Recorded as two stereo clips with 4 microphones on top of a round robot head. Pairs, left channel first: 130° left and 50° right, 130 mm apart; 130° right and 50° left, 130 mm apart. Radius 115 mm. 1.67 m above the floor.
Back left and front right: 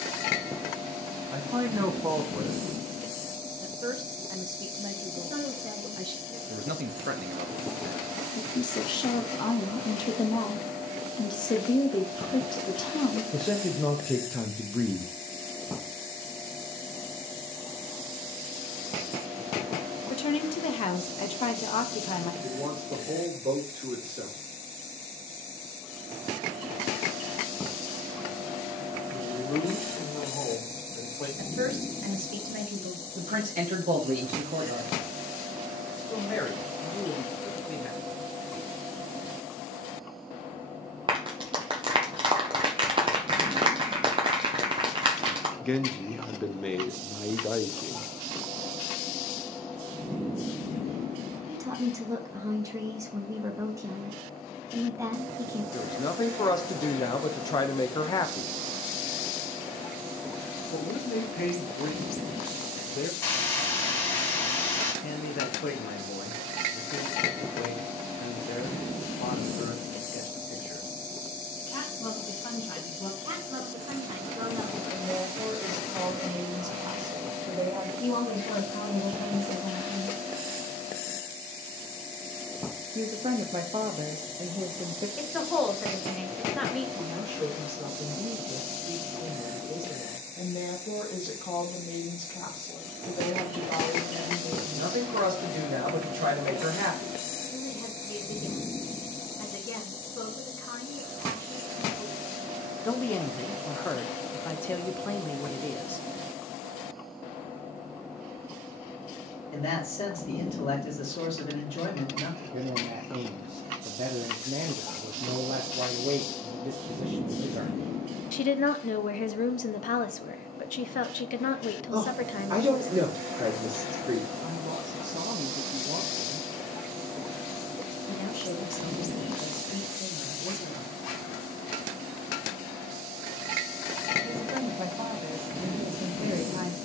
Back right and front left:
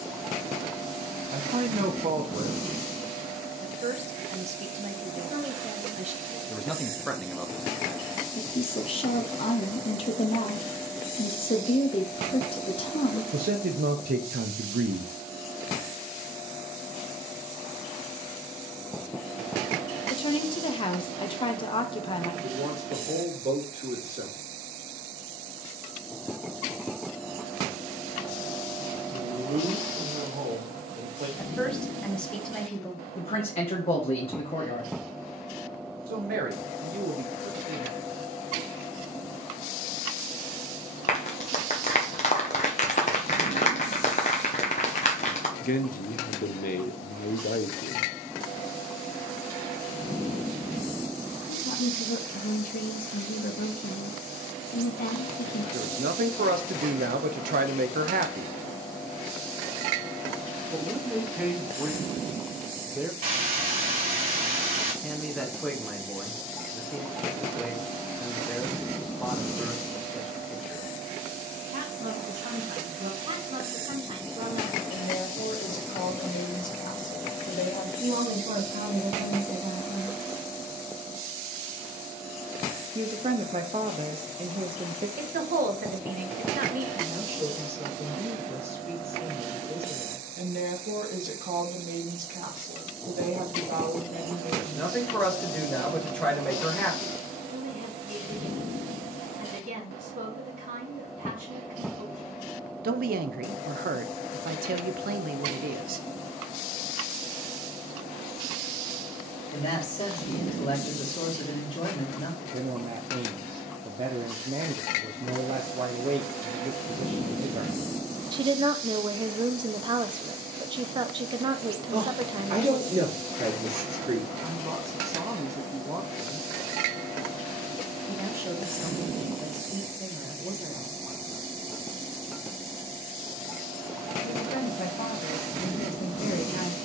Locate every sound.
1.3 s a man speaking: 15° left, 0.9 m
3.6 s a woman speaking: 10° left, 0.9 m
5.2 s a woman speaking: straight ahead, 2.5 m
6.5 s a man speaking: 45° right, 0.5 m
8.3 s a woman speaking: 175° right, 0.6 m
13.3 s a man speaking: 45° left, 0.6 m
20.1 s a woman speaking: 175° left, 0.8 m
22.4 s a man speaking: 5° left, 3 m
29.1 s a man speaking: 60° left, 3.5 m
31.4 s a woman speaking: 45° right, 1.3 m
33.1 s a man speaking: 80° right, 1.2 m
36.1 s a man speaking: 50° left, 0.7 m
41.1 s a clap: 95° right, 0.6 m
45.6 s a man speaking: 145° right, 0.6 m
51.5 s a woman speaking: 115° right, 1.4 m
55.7 s a man speaking: 70° left, 0.5 m
60.7 s a man speaking: 125° left, 1.0 m
63.2 s a hiss: 60° left, 4 m
65.0 s a man speaking: 140° left, 1.1 m
71.7 s a woman speaking: 70° left, 2 m
73.2 s a woman speaking: 10° left, 4 m
74.9 s a woman speaking: 110° right, 1.6 m
78.0 s a woman speaking: 80° left, 3 m
83.0 s a woman speaking: 5° left, 0.6 m
85.2 s a woman speaking: 40° left, 1.2 m
87.0 s a woman speaking: straight ahead, 2 m
90.4 s a woman speaking: 70° left, 2 m
94.5 s a man speaking: 50° right, 2 m
97.5 s a woman speaking: 70° left, 3.5 m
102.8 s a man speaking: 55° left, 0.5 m
109.5 s a man speaking: 175° left, 1.8 m
112.5 s a man speaking: 5° right, 0.6 m
118.3 s a woman speaking: 105° left, 0.6 m
121.9 s a woman speaking: 10° left, 3.5 m
124.4 s a woman speaking: 20° right, 0.8 m
128.1 s a woman speaking: 120° left, 1.6 m
134.2 s a woman speaking: 95° right, 1.4 m